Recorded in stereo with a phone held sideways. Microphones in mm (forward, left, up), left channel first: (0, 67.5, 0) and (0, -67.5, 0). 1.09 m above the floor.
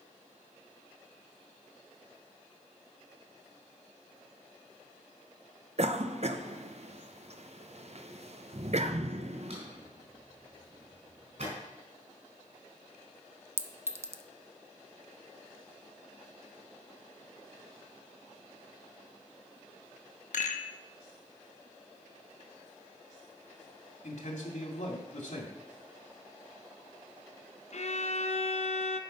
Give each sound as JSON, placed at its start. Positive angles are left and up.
{"t": 5.8, "sound": "a cough", "side_deg": -55, "distance_m": 0.8}
{"t": 9.5, "sound": "a drawer", "side_deg": -60, "distance_m": 4.0}
{"t": 13.6, "sound": "a clink", "side_deg": -20, "distance_m": 0.5}
{"t": 20.3, "sound": "a rattle", "side_deg": 60, "distance_m": 0.8}
{"t": 24.0, "sound": "a man speaking", "side_deg": 70, "distance_m": 2.5}
{"t": 27.7, "sound": "a violin", "side_deg": 55, "distance_m": 0.5}